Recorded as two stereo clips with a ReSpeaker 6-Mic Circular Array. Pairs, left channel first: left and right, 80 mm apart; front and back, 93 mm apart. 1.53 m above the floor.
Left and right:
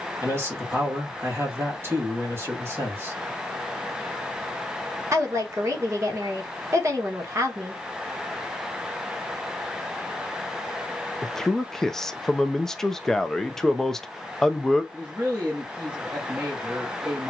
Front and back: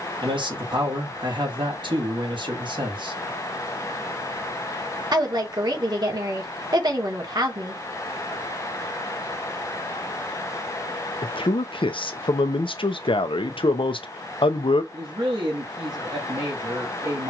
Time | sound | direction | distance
0.2 | a man speaking | 150° right | 1.6 m
5.1 | a woman speaking | 140° right | 1.5 m
11.2 | a man speaking | 5° left | 0.6 m
14.9 | a woman speaking | 160° right | 1.6 m